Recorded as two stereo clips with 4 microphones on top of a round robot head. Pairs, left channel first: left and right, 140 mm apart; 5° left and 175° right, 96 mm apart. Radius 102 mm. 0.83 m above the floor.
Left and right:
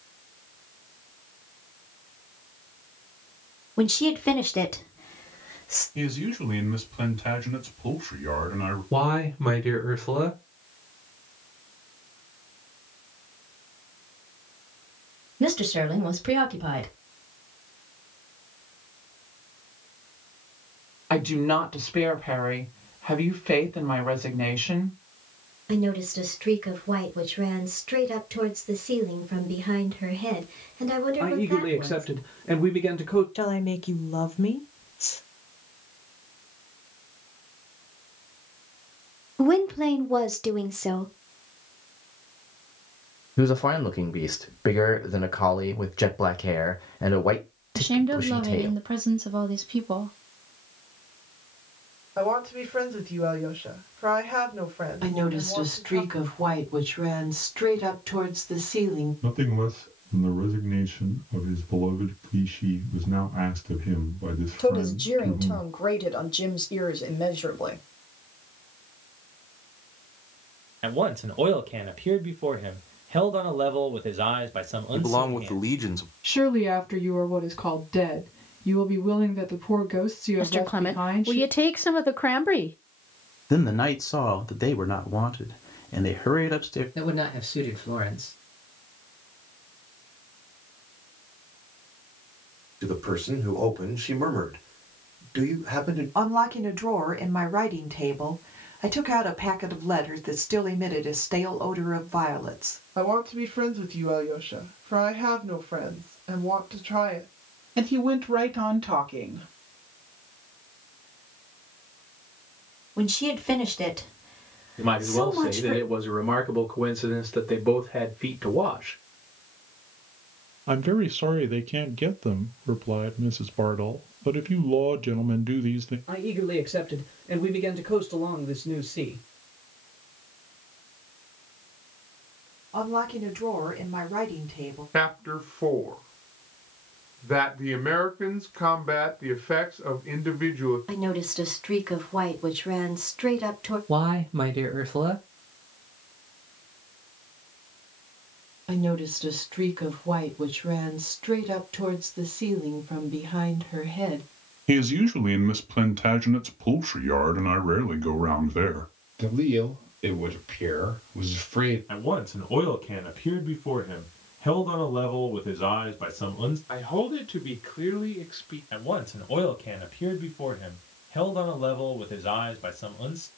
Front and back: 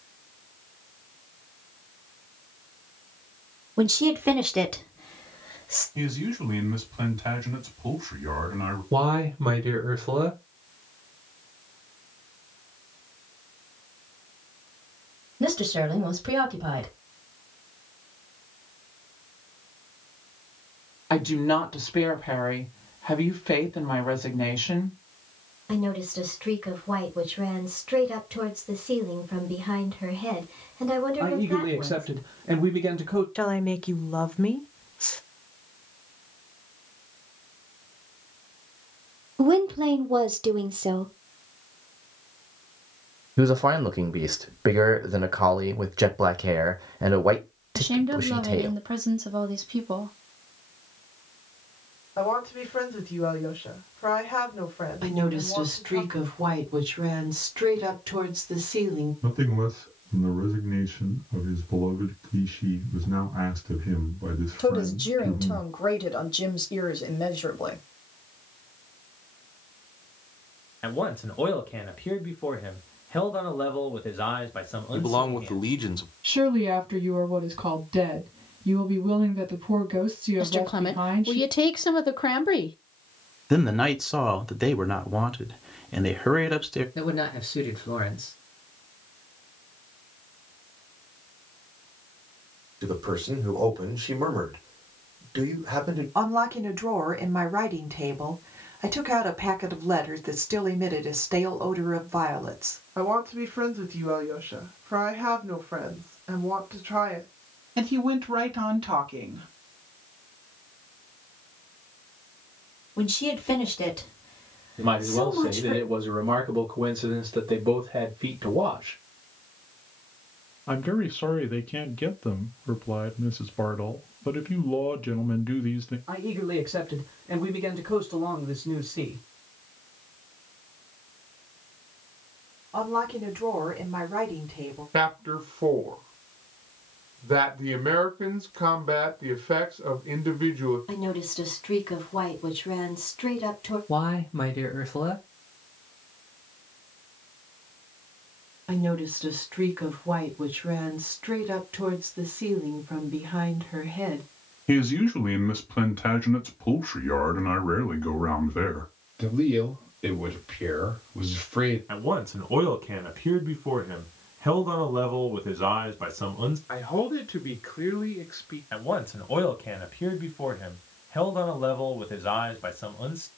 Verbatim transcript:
When she had finished it, He is usually in Miss Plantagenet's poultry yard, and I... Why, my dear Ursula? Mister Sterling was preoccupied. I do not despair, Perry. Have you faith in my resignation? I noticed a streak of white which ran straight up towards the ceiling from behind her head, and I wondered I what eagerly that was. accepted, and we began to coach. Shall I make you love me? Gwynplaine was doing so. He was a fine-looking beast, bigger than a collie, with jet-black hair and a white, ashamed of Lorraine in the presence of all these people. I want to be friends with you, Alyosha, for I have no friends. I noticed a streak of white which ran straight up towards the ceiling. Nothing less than the resignation of his beloved Clichy was now asked of him by this friend. Toda's jeering tone grated on Jim's ears immeasurably. At once, an oil can appeared before him, held on a level with his eyes by some unseen You belong with hands. the legions. Surely after you are what is called dead, you will be willing that the poor ghosts you have Mister left Clement, behind... will you take some of the cranberry? Then the knights saw that they were not wanted, and they hurried upstairs. That would not have suited Florence. To the person who opened, she murmured, "Do you happen to..." Unlocking a drawer in my writing table, I took out a packet of letters that still emitted a stale odor of violets. I want to be friends with you, Alyosha, for I have no friends, and want to try it. And he went right on talking. When she had finished it... You might as well say that it was a remarkable coincidence that they both had feet to wash. I'm very sorry they can't get them, replied Missus Bardolph. But if you law gentlemen do these things... I eagerly accepted, and we began to coast along this new sea. Unlocking a drawer in my writing table. Chapter four. That the Americans combat the effects of individual... I noticed a streak of white which ran straight up toward... Why, my dear Ursula? I noticed a streak of white which ran straight up towards the ceiling from behind her head. He is usually in Miss Plantagenet's poultry yard, and I rarely go round there. Delisle, it would appear, was afraid. At once an oil can appeared before him, held on a level with his eyes by some uns... I hold it to be clearly expe... At once an oil can appeared before him, held on a level with his eyes by some uns...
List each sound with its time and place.
3.8 s a woman speaking: straight behind, 0.9 m; by 5.8 s 20° left, 1.3 m
6.0 s a man speaking: 125° right, 1.8 m
8.9 s a man speaking: straight behind, 0.9 m
15.4 s a woman speaking: 130° right, 1.8 m
21.1 s a woman speaking: 15° left, 1.4 m
25.7 s a woman speaking: 95° right, 1.1 m
31.2 s a man speaking: 165° left, 1.0 m
33.4 s a woman speaking: 80° left, 0.6 m
39.4 s a woman speaking: 175° left, 0.6 m
43.4 s a man speaking: 145° left, 0.6 m
47.8 s a woman speaking: 140° right, 0.6 m
52.2 s a woman speaking: 25° right, 1.4 m
55.0 s a woman speaking: 145° right, 1.4 m
59.2 s a man speaking: 125° right, 1.8 m
64.6 s a woman speaking: 40° left, 1.0 m
70.8 s a man speaking: 65° right, 0.5 m
74.9 s a man speaking: 30° left, 0.5 m
76.2 s a woman speaking: straight behind, 1.7 m
80.4 s a woman speaking: 15° left, 0.6 m
83.5 s a man speaking: 100° left, 0.5 m
87.0 s a man speaking: 40° left, 1.4 m
92.8 s a man speaking: 150° right, 1.4 m
96.2 s a woman speaking: 150° right, 1.0 m
103.0 s a woman speaking: 120° right, 0.9 m
107.8 s a woman speaking: 145° right, 1.1 m
113.0 s a woman speaking: 5° right, 1.5 m
114.8 s a man speaking: straight behind, 1.1 m
120.7 s a man speaking: 65° right, 0.5 m
126.1 s a man speaking: 125° right, 1.8 m
132.7 s a woman speaking: 110° right, 1.3 m
134.9 s a man speaking: 170° right, 1.0 m
140.9 s a woman speaking: 5° right, 1.1 m
143.9 s a man speaking: 45° right, 0.5 m
148.7 s a woman speaking: 115° right, 0.9 m
154.7 s a man speaking: 65° right, 0.7 m
159.2 s a man speaking: 90° right, 0.8 m
161.9 s a man speaking: 145° left, 0.9 m
166.7 s a man speaking: 50° left, 1.4 m
168.7 s a man speaking: 70° left, 0.8 m